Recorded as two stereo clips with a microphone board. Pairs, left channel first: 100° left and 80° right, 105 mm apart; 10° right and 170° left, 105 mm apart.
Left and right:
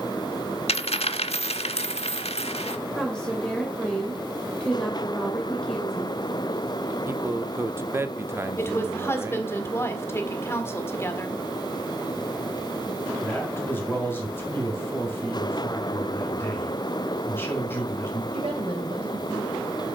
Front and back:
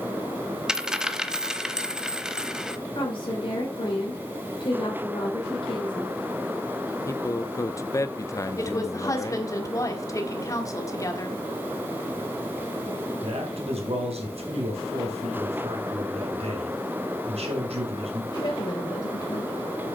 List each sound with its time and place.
0.7 s a dropped coin: 85° left, 0.8 m
3.0 s a woman speaking: 20° left, 2.5 m
7.1 s a man speaking: 40° right, 0.7 m
8.6 s a woman speaking: 40° left, 1.6 m
13.2 s a man speaking: 170° left, 2.5 m
18.3 s a woman speaking: 40° right, 2.5 m